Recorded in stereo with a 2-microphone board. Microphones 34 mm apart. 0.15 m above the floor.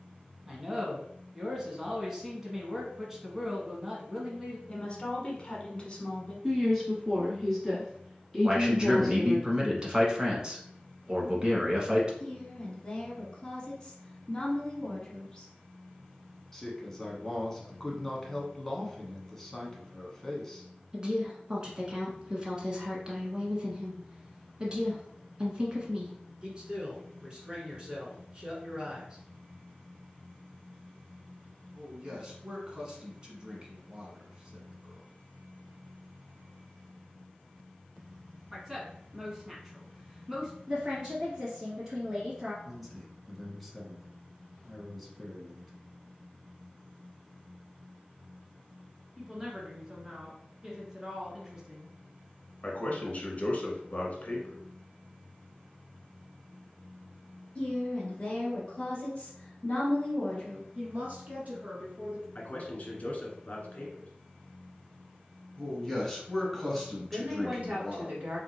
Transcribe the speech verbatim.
I know. Yours has always seemed to me work which the world will not willingly. They must all be cut into small bits. Two years before his death, Why Adrian should Germany be Bolsover permitted to fight France? Or Bulgaria fight... Here and there were closets, nominally wardrobes. Sick as I was, I could not help laughing at the sight of her face. Adieu, faltered the Count, who felt his heart die away within him. Adieu, and think of me. Keep still. Restrain yourself. Shut your eyes. Oh, yes, we're accustomed to drinking water, said the girl. Quite so. Most natural. Most... The friendship existing between Lady Thro... Wednesday, November seventh. I rose very late. People never do, somehow, if it's at all interesting. I questioned Sir Joseph about his paper. Here and there were closets, nominally wardrobe. He must get to her before the... I questioned Sir Joseph about his papers. Oh, yes, we're accustomed then to drinking water. Then they went up water. to the garden.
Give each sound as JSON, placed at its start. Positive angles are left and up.
{"t": 0.5, "sound": "a man speaking", "side_deg": -15, "distance_m": 1.2}
{"t": 4.7, "sound": "a woman speaking", "side_deg": 30, "distance_m": 1.1}
{"t": 6.4, "sound": "a woman speaking", "side_deg": 5, "distance_m": 1.9}
{"t": 8.4, "sound": "a man speaking", "side_deg": -25, "distance_m": 1.1}
{"t": 12.2, "sound": "a woman speaking", "side_deg": 20, "distance_m": 1.2}
{"t": 16.5, "sound": "a man speaking", "side_deg": 10, "distance_m": 1.1}
{"t": 20.9, "sound": "a woman speaking", "side_deg": -25, "distance_m": 1.4}
{"t": 26.4, "sound": "a man speaking", "side_deg": -25, "distance_m": 1.7}
{"t": 31.7, "sound": "a man speaking", "side_deg": -25, "distance_m": 1.1}
{"t": 38.5, "sound": "a woman speaking", "side_deg": -15, "distance_m": 1.4}
{"t": 40.7, "sound": "a woman speaking", "side_deg": -15, "distance_m": 1.5}
{"t": 42.6, "sound": "a man speaking", "side_deg": -5, "distance_m": 1.2}
{"t": 49.2, "sound": "a woman speaking", "side_deg": -15, "distance_m": 1.6}
{"t": 52.6, "sound": "a man speaking", "side_deg": 40, "distance_m": 1.3}
{"t": 57.5, "sound": "a woman speaking", "side_deg": 25, "distance_m": 1.6}
{"t": 60.8, "sound": "a woman speaking", "side_deg": -45, "distance_m": 1.8}
{"t": 62.4, "sound": "a man speaking", "side_deg": 40, "distance_m": 1.7}
{"t": 65.6, "sound": "a man speaking", "side_deg": 0, "distance_m": 1.8}
{"t": 67.1, "sound": "a woman speaking", "side_deg": -50, "distance_m": 1.8}